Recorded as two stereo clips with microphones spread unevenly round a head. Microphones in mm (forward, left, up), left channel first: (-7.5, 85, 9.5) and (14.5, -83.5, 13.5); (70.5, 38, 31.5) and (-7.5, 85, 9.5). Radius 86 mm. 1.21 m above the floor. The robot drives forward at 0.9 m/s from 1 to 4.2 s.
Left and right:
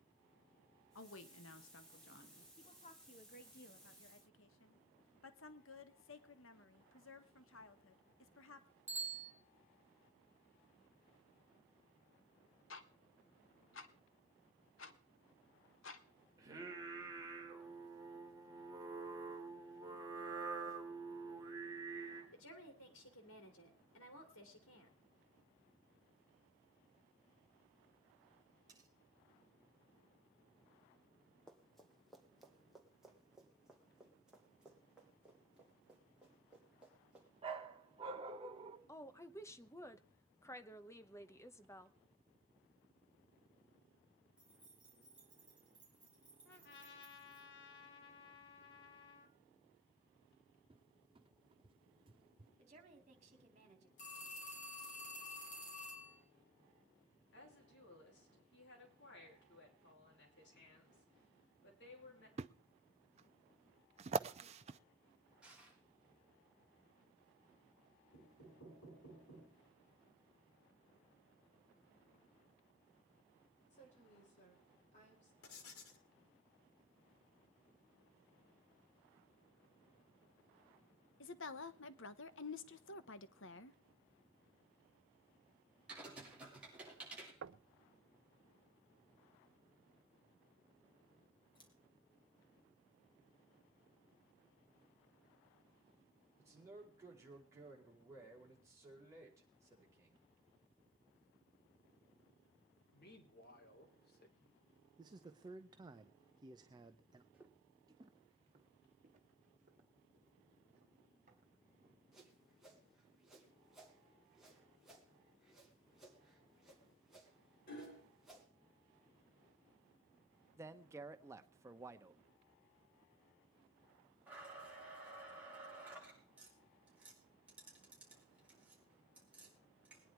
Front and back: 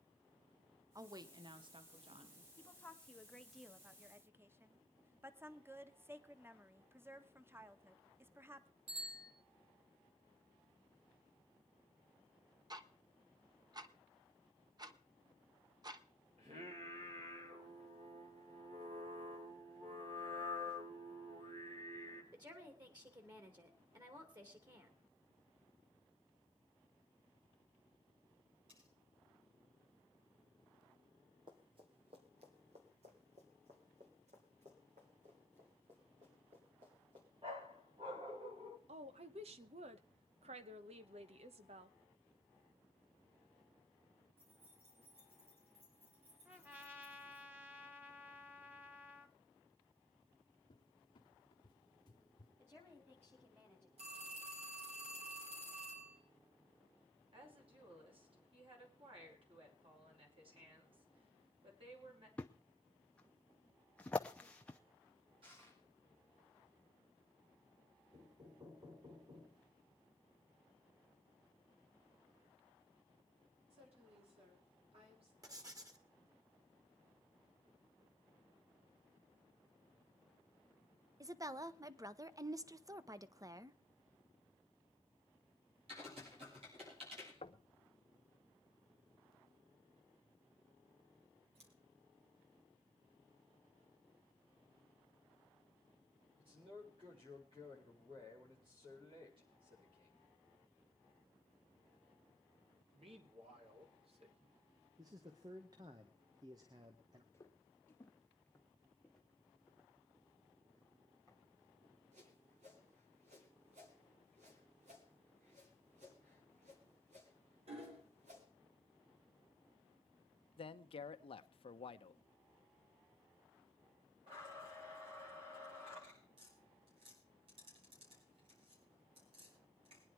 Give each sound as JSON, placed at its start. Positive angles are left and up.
{"t": 0.9, "sound": "a woman speaking", "azimuth_deg": 95, "distance_m": 1.4}
{"t": 2.6, "sound": "a woman speaking", "azimuth_deg": 40, "distance_m": 2.0}
{"t": 8.9, "sound": "a bicycle bell", "azimuth_deg": -160, "distance_m": 3.0}
{"t": 12.7, "sound": "ticking", "azimuth_deg": 100, "distance_m": 1.1}
{"t": 16.4, "sound": "singing", "azimuth_deg": -155, "distance_m": 2.5}
{"t": 22.3, "sound": "a woman speaking", "azimuth_deg": 105, "distance_m": 2.5}
{"t": 28.7, "sound": "cutlery clinking", "azimuth_deg": -155, "distance_m": 7.0}
{"t": 31.5, "sound": "running footsteps", "azimuth_deg": -175, "distance_m": 1.4}
{"t": 37.4, "sound": "a dog barking", "azimuth_deg": -140, "distance_m": 1.2}
{"t": 38.9, "sound": "a woman speaking", "azimuth_deg": 175, "distance_m": 0.9}
{"t": 44.4, "sound": "keys jangling", "azimuth_deg": -165, "distance_m": 4.0}
{"t": 46.5, "sound": "a trumpet", "azimuth_deg": 85, "distance_m": 1.6}
{"t": 50.7, "sound": "a cupboard door", "azimuth_deg": -25, "distance_m": 1.4}
{"t": 52.6, "sound": "a woman speaking", "azimuth_deg": -135, "distance_m": 3.5}
{"t": 54.0, "sound": "a phone ringing", "azimuth_deg": 150, "distance_m": 6.0}
{"t": 57.3, "sound": "a woman speaking", "azimuth_deg": 130, "distance_m": 5.0}
{"t": 62.4, "sound": "a thud", "azimuth_deg": -80, "distance_m": 0.5}
{"t": 65.4, "sound": "crushing", "azimuth_deg": -165, "distance_m": 6.0}
{"t": 68.1, "sound": "knocking", "azimuth_deg": 110, "distance_m": 5.5}
{"t": 73.7, "sound": "a woman speaking", "azimuth_deg": 150, "distance_m": 6.5}
{"t": 75.4, "sound": "writing", "azimuth_deg": 95, "distance_m": 2.0}
{"t": 81.2, "sound": "a woman speaking", "azimuth_deg": 100, "distance_m": 1.0}
{"t": 85.9, "sound": "typing on a keyboard", "azimuth_deg": -165, "distance_m": 6.5}
{"t": 87.4, "sound": "knocking", "azimuth_deg": -85, "distance_m": 0.6}
{"t": 91.5, "sound": "scissors", "azimuth_deg": 165, "distance_m": 3.5}
{"t": 96.4, "sound": "a man speaking", "azimuth_deg": -155, "distance_m": 5.0}
{"t": 102.9, "sound": "a man speaking", "azimuth_deg": 135, "distance_m": 3.0}
{"t": 105.0, "sound": "a man speaking", "azimuth_deg": -150, "distance_m": 0.8}
{"t": 107.3, "sound": "footsteps", "azimuth_deg": -5, "distance_m": 1.5}
{"t": 112.1, "sound": "a whoosh", "azimuth_deg": -170, "distance_m": 3.0}
{"t": 117.7, "sound": "hammering", "azimuth_deg": 140, "distance_m": 4.5}
{"t": 120.6, "sound": "a man speaking", "azimuth_deg": -5, "distance_m": 0.8}
{"t": 124.3, "sound": "a blender", "azimuth_deg": -165, "distance_m": 7.5}
{"t": 126.4, "sound": "tapping", "azimuth_deg": -165, "distance_m": 4.5}